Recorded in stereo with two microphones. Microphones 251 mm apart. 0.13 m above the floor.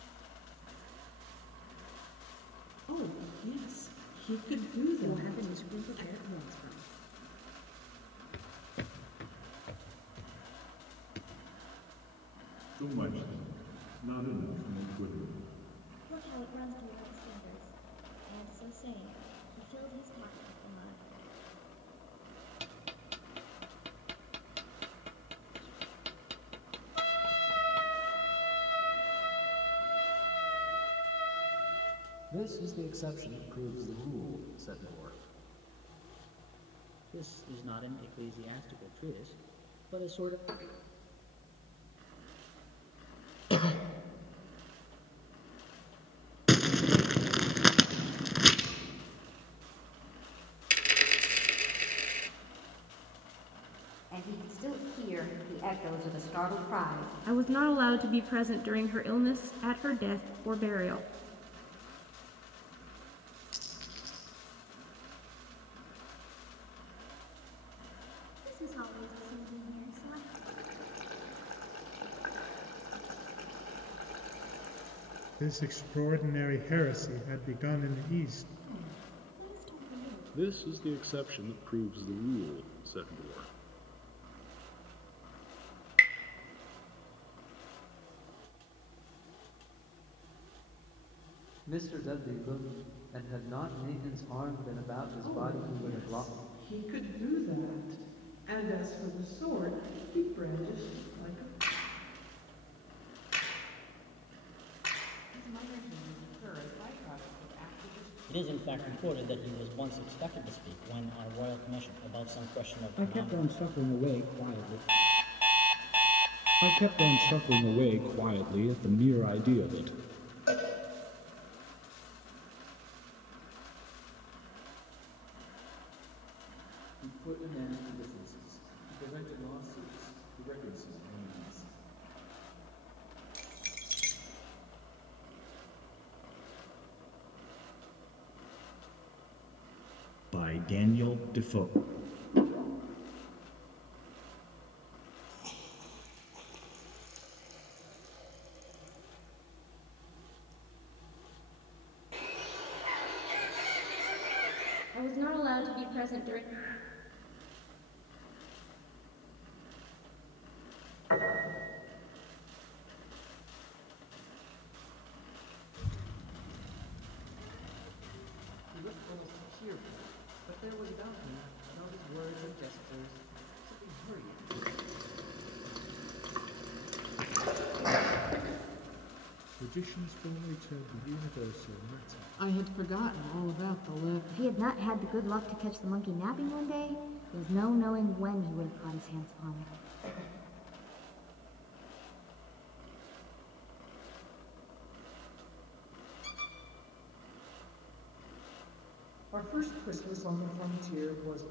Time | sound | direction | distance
2.9 | a woman speaking | 60° left (ahead or behind) | 3.5 m
5.0 | a woman speaking | 55° left (ahead or behind) | 1.9 m
8.3 | footsteps | 50° left (ahead or behind) | 1.1 m
12.8 | a man speaking | 60° right (ahead or behind) | 6.5 m
16.1 | a woman speaking | 50° left (ahead or behind) | 3 m
22.6 | ticking | 25° right (ahead or behind) | 0.7 m
26.9 | a trumpet | 50° left (ahead or behind) | 2.5 m
32.3 | a man speaking | 10° left (ahead or behind) | 4.5 m
37.1 | a man speaking | 25° right (ahead or behind) | 1.5 m
40.5 | a piano | 15° right (ahead or behind) | 3.5 m
43.5 | a cough | 20° left (ahead or behind) | 1.6 m
46.5 | crumpling | centre (ahead or behind) | 1.2 m
50.7 | a dropped coin | 30° right (ahead or behind) | 0.8 m
54.1 | a woman speaking | 10° left (ahead or behind) | 7 m
57.3 | a woman speaking | 10° right (ahead or behind) | 1.1 m
63.5 | a clink | 35° left (ahead or behind) | 8 m
68.5 | a woman speaking | 55° right (ahead or behind) | 7 m
70.3 | boiling | 75° left (ahead or behind) | 8 m
75.4 | a man speaking | 35° left (ahead or behind) | 1.6 m
78.6 | a woman speaking | 70° right (ahead or behind) | 4 m
80.3 | a man speaking | 5° right (ahead or behind) | 1.1 m
86.0 | tapping | 40° left (ahead or behind) | 1.1 m
91.7 | a man speaking | 5° left (ahead or behind) | 5.5 m
95.2 | a woman speaking | 45° left (ahead or behind) | 8 m
101.6 | a crack | 70° left (ahead or behind) | 9.5 m
105.3 | a woman speaking | 10° left (ahead or behind) | 7 m
108.3 | a man speaking | 30° left (ahead or behind) | 4 m
113.0 | a man speaking | 30° left (ahead or behind) | 1.5 m
114.9 | an alarm clock | 5° right (ahead or behind) | 1.1 m
116.6 | a man speaking | 30° right (ahead or behind) | 1.4 m
120.5 | a cowbell | 70° left (ahead or behind) | 7.5 m
127.0 | a man speaking | 20° left (ahead or behind) | 5.5 m
133.3 | keys jangling | 35° right (ahead or behind) | 1.3 m
140.3 | a man speaking | 30° left (ahead or behind) | 1.4 m
141.8 | dishes clattering | 55° right (ahead or behind) | 2 m
145.3 | a hiss | 10° right (ahead or behind) | 7.5 m
152.1 | a bird | 25° right (ahead or behind) | 3 m
154.9 | a woman speaking | 40° right (ahead or behind) | 5 m
156.5 | breathing | 35° left (ahead or behind) | 6.5 m
161.1 | a piano | 65° left (ahead or behind) | 7.5 m
165.8 | a child speaking | 50° left (ahead or behind) | 0.9 m
168.7 | a man speaking | 55° right (ahead or behind) | 4.5 m
174.5 | a running tap | 20° right (ahead or behind) | 0.8 m
177.2 | a sneeze | 15° right (ahead or behind) | 8 m
179.6 | a man speaking | 40° left (ahead or behind) | 1.6 m
182.4 | a woman speaking | 20° left (ahead or behind) | 1.6 m
184.3 | a woman speaking | 5° right (ahead or behind) | 1.6 m
190.0 | a cough | 5° right (ahead or behind) | 10 m
196.2 | a squeak | 50° left (ahead or behind) | 2 m
199.3 | a woman speaking | 25° right (ahead or behind) | 6 m